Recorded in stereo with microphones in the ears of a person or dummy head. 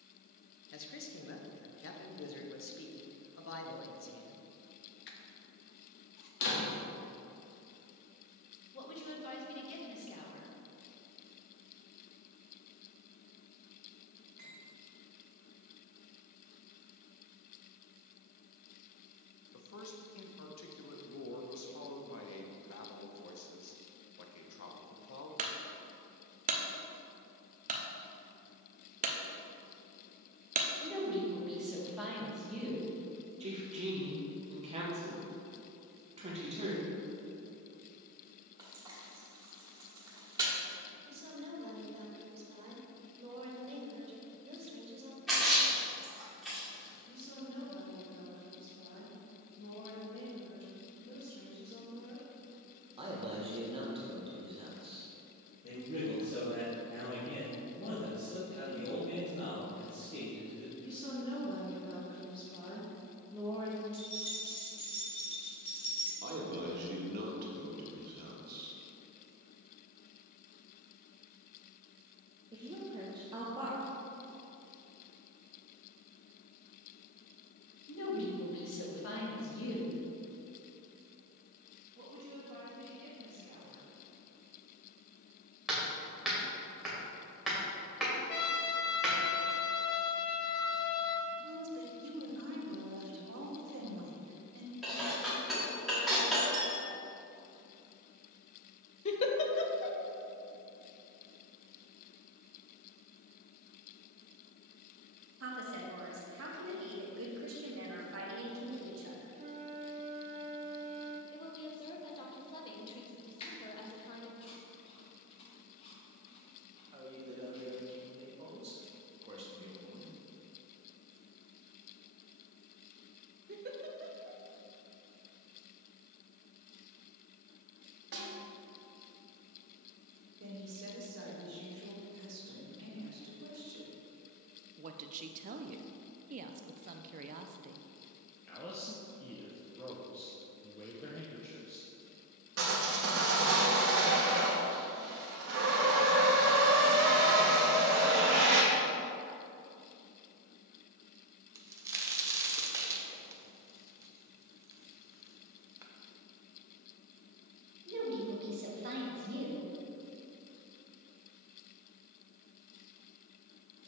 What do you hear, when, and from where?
0.7 s a man speaking: 65° left (ahead or behind), 0.8 m
5.1 s a squeak: 65° left (ahead or behind), 0.8 m
6.4 s a door slam: 65° left (ahead or behind), 1.8 m
8.7 s a woman speaking: 45° left (ahead or behind), 1.0 m
14.4 s cutlery clinking: 50° right (ahead or behind), 2.0 m
19.5 s a man speaking: 80° left, 0.9 m
25.4 s a clunk: 35° right (ahead or behind), 0.6 m
30.8 s a woman speaking: centre (ahead or behind), 1.8 m
33.4 s a woman speaking: 35° right (ahead or behind), 1.4 m
38.6 s frying: 15° right (ahead or behind), 1.6 m
41.0 s a woman speaking: 30° right (ahead or behind), 1.4 m
45.3 s a splash: centre (ahead or behind), 2 m
47.1 s a woman speaking: 50° left (ahead or behind), 2.5 m
53.0 s a man speaking: 25° right (ahead or behind), 1.1 m
55.6 s a man speaking: 40° left (ahead or behind), 2 m
60.8 s a woman speaking: 30° left (ahead or behind), 1.6 m
63.9 s keys jangling: 35° left (ahead or behind), 1.1 m
66.2 s a man speaking: 55° right (ahead or behind), 1.4 m
72.5 s a woman speaking: 20° right (ahead or behind), 0.9 m
77.9 s a woman speaking: 85° left, 1.8 m
82.0 s a woman speaking: 40° right (ahead or behind), 1.8 m
85.7 s hammering: 5° right (ahead or behind), 2 m
88.3 s a trumpet: 60° left (ahead or behind), 0.8 m
91.3 s a woman speaking: 70° right (ahead or behind), 1.3 m
94.8 s dishes clattering: centre (ahead or behind), 2 m
96.5 s a clink: 60° right (ahead or behind), 2 m
99.0 s a giggle: 40° left (ahead or behind), 0.7 m
105.4 s a woman speaking: 85° right, 1.6 m
109.3 s a flute: 35° right (ahead or behind), 0.6 m
111.3 s a woman speaking: 30° left (ahead or behind), 1.1 m
113.4 s a squeak: 40° left (ahead or behind), 1.2 m
116.9 s a man speaking: 30° right (ahead or behind), 1.1 m
123.5 s a giggle: 45° right (ahead or behind), 0.7 m
128.1 s a snare drum: 60° right (ahead or behind), 1.9 m
130.4 s a woman speaking: 90° right, 1.9 m
134.8 s a woman speaking: 40° right (ahead or behind), 0.5 m
138.5 s a man speaking: 15° left (ahead or behind), 0.8 m
142.6 s sawing: 70° right (ahead or behind), 1.3 m
151.6 s a crack: 15° right (ahead or behind), 0.8 m
157.8 s a woman speaking: 55° right (ahead or behind), 1.6 m